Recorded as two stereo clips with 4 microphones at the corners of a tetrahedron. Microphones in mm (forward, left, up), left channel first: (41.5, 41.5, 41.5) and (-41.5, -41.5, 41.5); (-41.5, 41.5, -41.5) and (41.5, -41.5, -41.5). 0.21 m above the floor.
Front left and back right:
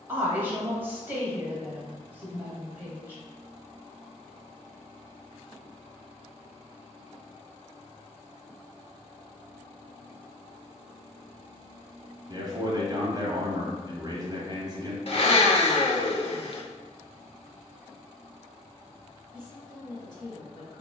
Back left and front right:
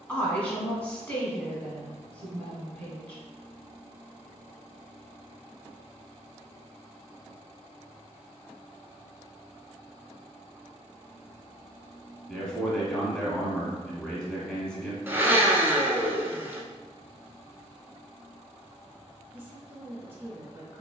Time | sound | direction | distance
0.1 | a woman speaking | 170° right | 1.2 m
12.3 | a man speaking | 150° right | 1.1 m
15.1 | a blender | 20° left | 0.6 m
19.3 | a woman speaking | 15° left | 1.8 m